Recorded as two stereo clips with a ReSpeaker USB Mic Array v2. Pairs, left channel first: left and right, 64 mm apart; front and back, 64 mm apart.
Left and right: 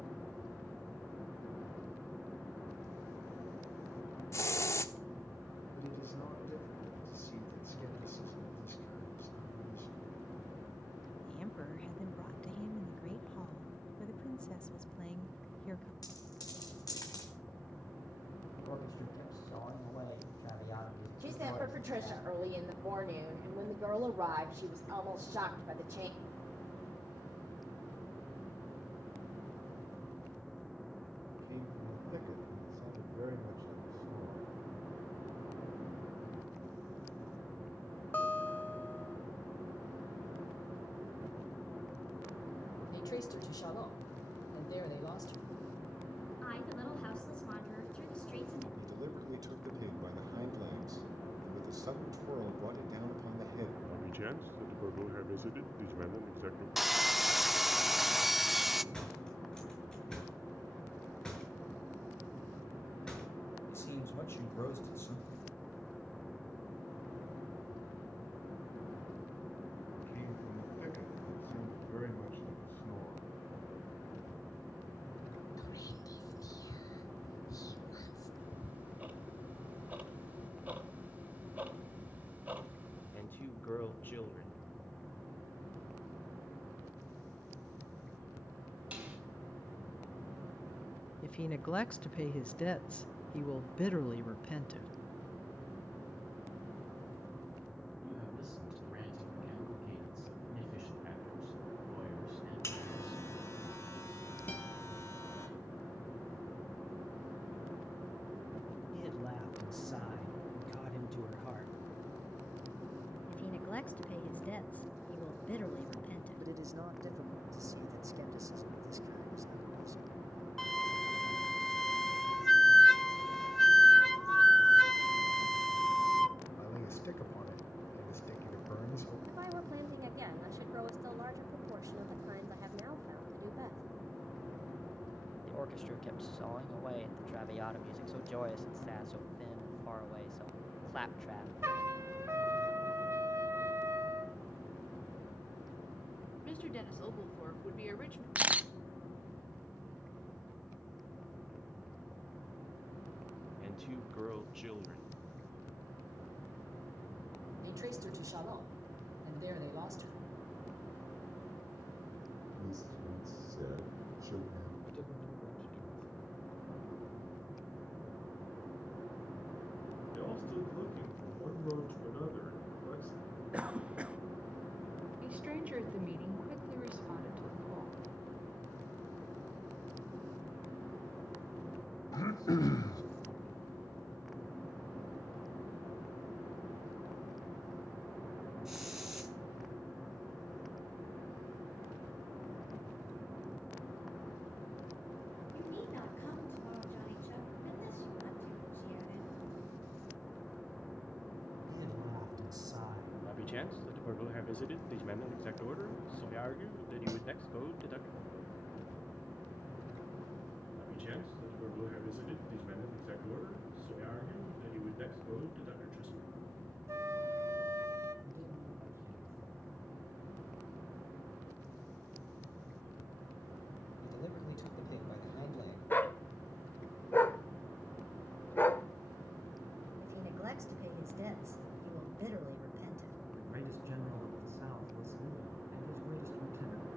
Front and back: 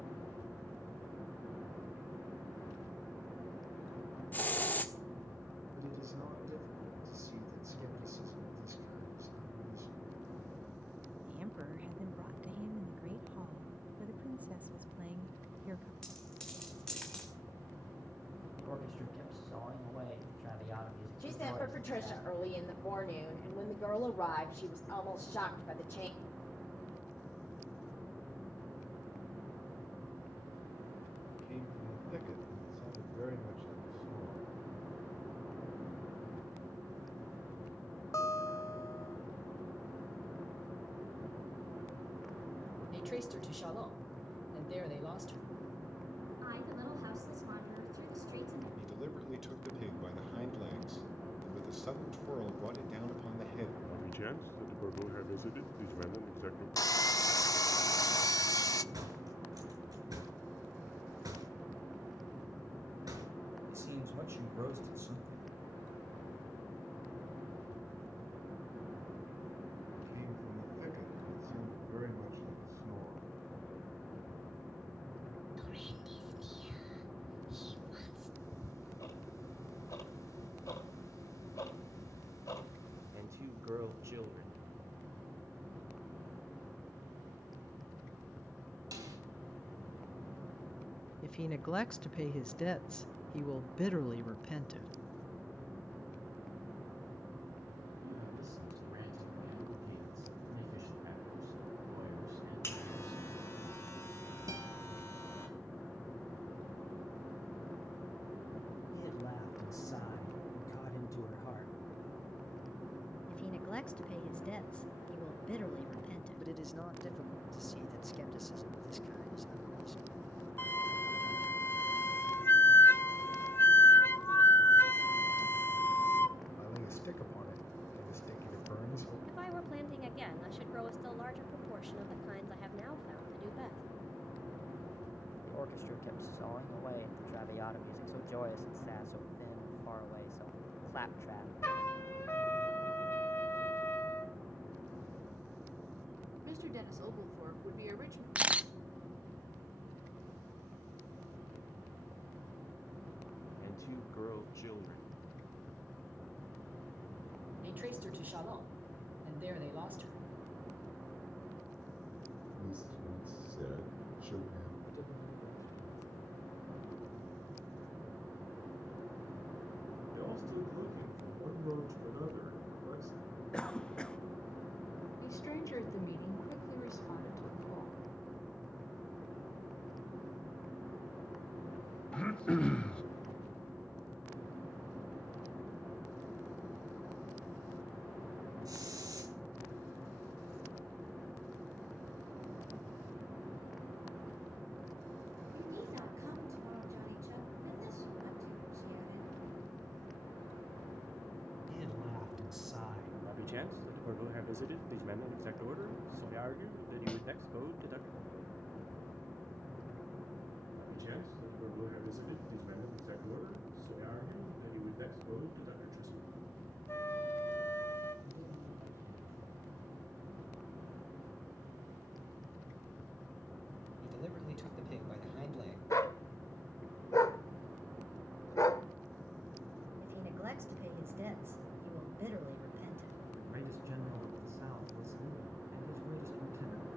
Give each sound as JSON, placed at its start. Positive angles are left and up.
{"t": 4.3, "sound": "a hiss", "azimuth_deg": 55, "distance_m": 1.3}
{"t": 5.8, "sound": "a man speaking", "azimuth_deg": 140, "distance_m": 4.5}
{"t": 11.2, "sound": "a woman speaking", "azimuth_deg": 145, "distance_m": 0.5}
{"t": 16.0, "sound": "a dropped coin", "azimuth_deg": 80, "distance_m": 3.0}
{"t": 18.6, "sound": "a man speaking", "azimuth_deg": 90, "distance_m": 5.0}
{"t": 21.2, "sound": "a woman speaking", "azimuth_deg": -55, "distance_m": 2.5}
{"t": 31.4, "sound": "a man speaking", "azimuth_deg": -90, "distance_m": 3.0}
{"t": 38.1, "sound": "a guitar", "azimuth_deg": 30, "distance_m": 1.3}
{"t": 42.9, "sound": "a man speaking", "azimuth_deg": 90, "distance_m": 2.5}
{"t": 46.4, "sound": "a woman speaking", "azimuth_deg": 165, "distance_m": 6.5}
{"t": 48.8, "sound": "a man speaking", "azimuth_deg": -95, "distance_m": 4.0}
{"t": 53.8, "sound": "a man speaking", "azimuth_deg": -45, "distance_m": 1.2}
{"t": 56.8, "sound": "sawing", "azimuth_deg": -5, "distance_m": 0.8}
{"t": 58.9, "sound": "a door slam", "azimuth_deg": 170, "distance_m": 7.0}
{"t": 63.7, "sound": "a man speaking", "azimuth_deg": 135, "distance_m": 2.5}
{"t": 70.1, "sound": "a man speaking", "azimuth_deg": 145, "distance_m": 5.0}
{"t": 75.6, "sound": "whispering", "azimuth_deg": 95, "distance_m": 2.0}
{"t": 78.4, "sound": "ticking", "azimuth_deg": -30, "distance_m": 3.0}
{"t": 83.1, "sound": "a man speaking", "azimuth_deg": 145, "distance_m": 1.7}
{"t": 88.9, "sound": "a snare drum", "azimuth_deg": -165, "distance_m": 8.0}
{"t": 91.2, "sound": "a woman speaking", "azimuth_deg": 55, "distance_m": 0.5}
{"t": 98.0, "sound": "a man speaking", "azimuth_deg": -170, "distance_m": 5.5}
{"t": 102.6, "sound": "a buzzer", "azimuth_deg": 45, "distance_m": 4.0}
{"t": 104.5, "sound": "a guitar", "azimuth_deg": 155, "distance_m": 3.5}
{"t": 108.9, "sound": "a man speaking", "azimuth_deg": 10, "distance_m": 2.0}
{"t": 113.3, "sound": "a woman speaking", "azimuth_deg": 50, "distance_m": 0.9}
{"t": 116.4, "sound": "a man speaking", "azimuth_deg": -85, "distance_m": 0.8}
{"t": 120.6, "sound": "a flute", "azimuth_deg": 10, "distance_m": 0.6}
{"t": 126.6, "sound": "a man speaking", "azimuth_deg": 45, "distance_m": 2.5}
{"t": 129.3, "sound": "a woman speaking", "azimuth_deg": -90, "distance_m": 1.7}
{"t": 135.5, "sound": "a man speaking", "azimuth_deg": 10, "distance_m": 0.7}
{"t": 141.6, "sound": "a trumpet", "azimuth_deg": -45, "distance_m": 3.5}
{"t": 146.4, "sound": "a woman speaking", "azimuth_deg": 155, "distance_m": 1.9}
{"t": 148.3, "sound": "a camera shutter", "azimuth_deg": -135, "distance_m": 0.5}
{"t": 153.6, "sound": "a man speaking", "azimuth_deg": -10, "distance_m": 1.5}
{"t": 157.6, "sound": "a man speaking", "azimuth_deg": -120, "distance_m": 5.0}
{"t": 162.6, "sound": "a man speaking", "azimuth_deg": -115, "distance_m": 2.5}
{"t": 164.8, "sound": "a man speaking", "azimuth_deg": 15, "distance_m": 3.0}
{"t": 170.1, "sound": "a man speaking", "azimuth_deg": 155, "distance_m": 7.0}
{"t": 173.5, "sound": "a cough", "azimuth_deg": -50, "distance_m": 0.6}
{"t": 175.2, "sound": "a woman speaking", "azimuth_deg": -25, "distance_m": 2.5}
{"t": 182.1, "sound": "throat clearing", "azimuth_deg": 75, "distance_m": 1.1}
{"t": 188.7, "sound": "a hiss", "azimuth_deg": -175, "distance_m": 5.5}
{"t": 195.5, "sound": "a woman speaking", "azimuth_deg": 145, "distance_m": 9.5}
{"t": 201.7, "sound": "a man speaking", "azimuth_deg": -95, "distance_m": 4.5}
{"t": 203.2, "sound": "a man speaking", "azimuth_deg": 155, "distance_m": 1.6}
{"t": 207.1, "sound": "a snare drum", "azimuth_deg": -70, "distance_m": 0.8}
{"t": 210.7, "sound": "a man speaking", "azimuth_deg": -170, "distance_m": 8.5}
{"t": 216.9, "sound": "a flute", "azimuth_deg": -50, "distance_m": 1.4}
{"t": 218.2, "sound": "a man speaking", "azimuth_deg": -140, "distance_m": 6.0}
{"t": 224.0, "sound": "a man speaking", "azimuth_deg": 95, "distance_m": 4.0}
{"t": 225.9, "sound": "a dog barking", "azimuth_deg": 30, "distance_m": 1.0}
{"t": 230.0, "sound": "a woman speaking", "azimuth_deg": -130, "distance_m": 4.0}
{"t": 233.3, "sound": "a man speaking", "azimuth_deg": -135, "distance_m": 6.0}